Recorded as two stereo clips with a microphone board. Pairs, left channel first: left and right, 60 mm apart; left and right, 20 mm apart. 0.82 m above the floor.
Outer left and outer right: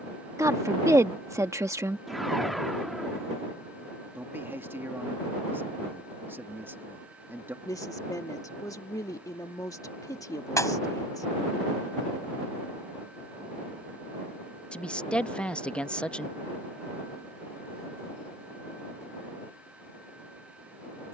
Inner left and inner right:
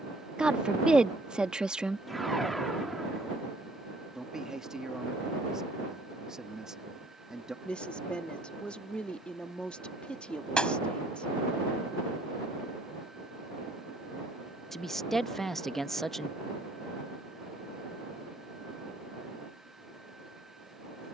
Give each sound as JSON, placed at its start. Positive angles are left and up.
{"t": 0.4, "sound": "a woman speaking", "side_deg": -55}
{"t": 2.1, "sound": "a whoosh", "side_deg": 0}
{"t": 4.2, "sound": "a man speaking", "side_deg": -35}
{"t": 7.7, "sound": "a woman speaking", "side_deg": 65}
{"t": 10.6, "sound": "a pop", "side_deg": 60}
{"t": 14.7, "sound": "a man speaking", "side_deg": 15}